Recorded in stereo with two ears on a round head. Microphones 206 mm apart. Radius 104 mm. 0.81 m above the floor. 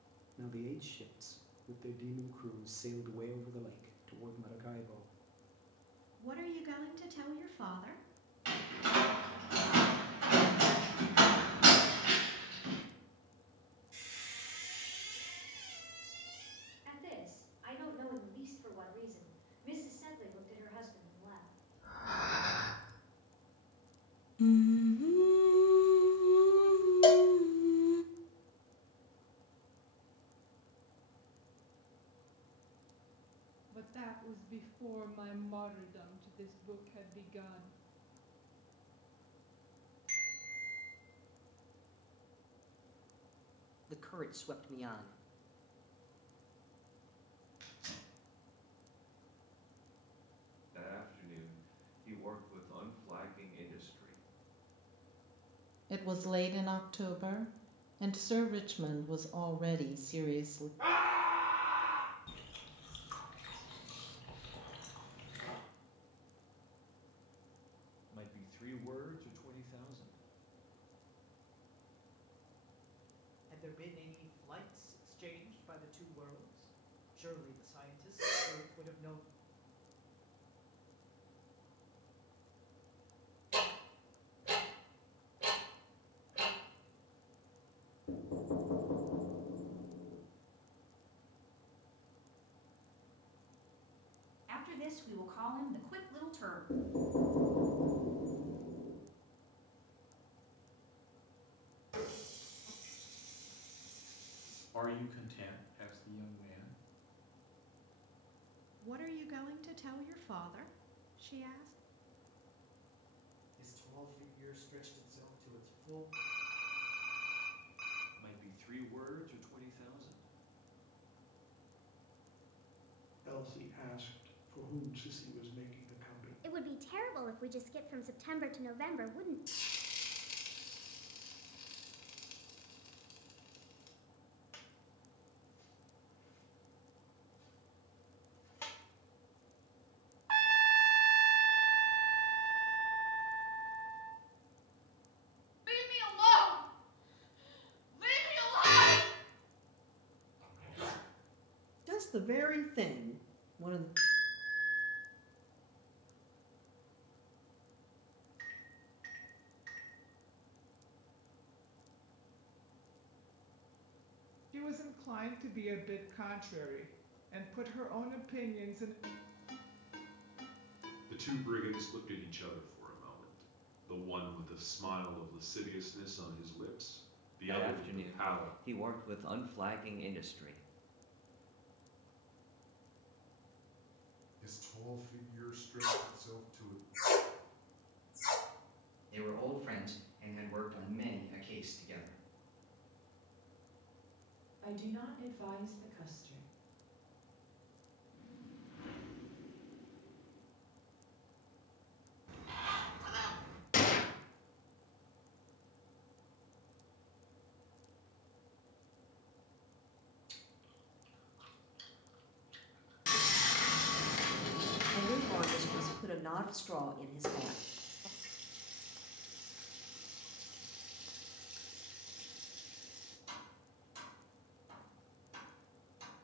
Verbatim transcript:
Now the eight ships, with their demon crews, sailed away over the lake toward Maracaibo. What are you going to tell your father? At this, I don't know in the least for what reason, Missus Sedley looked at her husband and laughed. But that was before my martyrdom to this book had begun. The current swept me on. That afternoon, he worked with unflagging industry. It was late in October, and Sir Richmond was already seriously... Might be three words or twenty thousand. Had there been any flights exchanged by the two worlds? Surely the scientists of Earth would have known. After this, we will call him the Quick Little Turd. Are you content? Asked the young man. What are you going to tell your father? She asked. His tall figure stretched itself to its full... Might be three words or twenty thousand. Elsie asked for whom Sissy was making the counter. It would be terrible if we just skipped from September to November, wouldn't it? The very thing one of the she was inclined to be a bit contrary and put her own opinions in. The two brigands looked at each other for a moment, the one with a smile of lasciviousness on his lips, the that other afternoon, with a pallor. He worked with unflagging industry. His tall figure stretched itself to it. They were old friends and had worked on many a case together. I do not advise the custard. Henry Marcus must put a knot of straw in his hat.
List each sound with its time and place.
0.4 s a man speaking: 15° right (ahead or behind), 0.8 m
6.2 s a woman speaking: 50° right (ahead or behind), 1.1 m
8.4 s a door slam: 75° right (ahead or behind), 3.5 m
13.9 s a squeak: 60° right (ahead or behind), 3.5 m
16.9 s a woman speaking: 40° right (ahead or behind), 3 m
21.8 s breathing: 50° left (ahead or behind), 2.5 m
24.4 s singing: 70° left (ahead or behind), 0.5 m
27.0 s a cowbell: 20° left (ahead or behind), 0.6 m
33.7 s a woman speaking: 30° right (ahead or behind), 0.6 m
40.1 s a bell: 70° right (ahead or behind), 3.5 m
43.9 s a man speaking: centre (ahead or behind), 0.5 m
47.6 s tearing paper: 80° right, 2.5 m
50.7 s a man speaking: 35° right (ahead or behind), 1.9 m
55.9 s a woman speaking: 20° right (ahead or behind), 0.5 m
60.8 s a scream: 20° right (ahead or behind), 2 m
62.3 s chewing: 75° left (ahead or behind), 1.6 m
68.1 s a man speaking: 20° left (ahead or behind), 0.8 m
73.5 s a man speaking: 5° right (ahead or behind), 1.5 m
78.2 s a gasp: 55° right (ahead or behind), 3 m
83.5 s ticking: 35° right (ahead or behind), 3 m
88.1 s knocking: 60° left (ahead or behind), 0.5 m
94.5 s a woman speaking: 55° right (ahead or behind), 1.5 m
96.7 s knocking: 40° left (ahead or behind), 1.8 m
101.9 s a running tap: 85° right, 2.5 m
104.7 s a man speaking: 75° left (ahead or behind), 1.4 m
108.8 s a woman speaking: 45° right (ahead or behind), 0.5 m
113.6 s a man speaking: 30° right (ahead or behind), 3 m
116.1 s typing on a keyboard: centre (ahead or behind), 1.1 m
118.2 s a man speaking: 75° right (ahead or behind), 1.3 m
123.2 s a man speaking: 40° left (ahead or behind), 1.9 m
126.4 s a woman speaking: 40° right (ahead or behind), 0.5 m
129.5 s frying: 40° left (ahead or behind), 1.0 m
134.5 s a squeak: 10° left (ahead or behind), 1.0 m
140.3 s a trumpet: 60° right (ahead or behind), 0.5 m
145.7 s a shout: 55° left (ahead or behind), 1.5 m
148.6 s a buzzer: 50° right (ahead or behind), 1.8 m
150.4 s a zipper: 50° right (ahead or behind), 2.5 m
151.9 s a woman speaking: 25° right (ahead or behind), 0.5 m
154.0 s a bell: 5° left (ahead or behind), 1.8 m
158.4 s a microwave: 45° right (ahead or behind), 1.1 m
164.5 s a woman speaking: 45° right (ahead or behind), 0.6 m
169.0 s a ringtone: 60° left (ahead or behind), 2.0 m
171.1 s a man speaking: 70° right (ahead or behind), 1.9 m
177.5 s a man speaking: 30° right (ahead or behind), 0.7 m
184.4 s a man speaking: 70° right (ahead or behind), 1.9 m
185.8 s tape being pulled: 40° left (ahead or behind), 0.7 m
189.1 s a man speaking: 70° right (ahead or behind), 4 m
194.6 s a woman speaking: 65° right (ahead or behind), 3 m
198.1 s a whoosh: 60° left (ahead or behind), 0.9 m
202.3 s a bird: 65° right (ahead or behind), 1.1 m
203.7 s a gunshot: 35° left (ahead or behind), 0.5 m
210.3 s chewing: 25° right (ahead or behind), 1.3 m
213.1 s sawing: 35° left (ahead or behind), 0.8 m
214.9 s a woman speaking: centre (ahead or behind), 1.1 m
217.2 s a running tap: 5° right (ahead or behind), 0.7 m
223.3 s tapping: 25° right (ahead or behind), 2.5 m